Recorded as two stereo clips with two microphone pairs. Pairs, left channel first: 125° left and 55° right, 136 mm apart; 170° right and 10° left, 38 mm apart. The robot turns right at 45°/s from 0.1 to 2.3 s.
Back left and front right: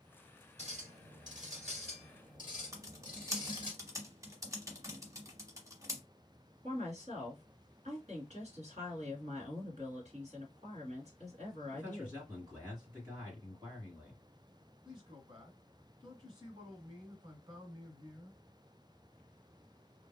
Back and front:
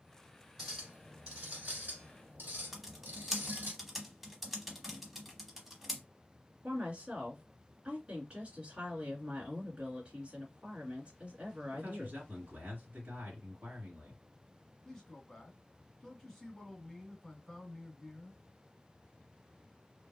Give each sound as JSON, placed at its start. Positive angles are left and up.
{"t": 0.6, "sound": "a clink", "azimuth_deg": -80, "distance_m": 1.7}
{"t": 2.7, "sound": "typing on a keyboard", "azimuth_deg": -60, "distance_m": 0.9}
{"t": 6.6, "sound": "a woman speaking", "azimuth_deg": -40, "distance_m": 1.9}
{"t": 11.7, "sound": "a man speaking", "azimuth_deg": 5, "distance_m": 1.9}
{"t": 14.8, "sound": "a man speaking", "azimuth_deg": -95, "distance_m": 1.5}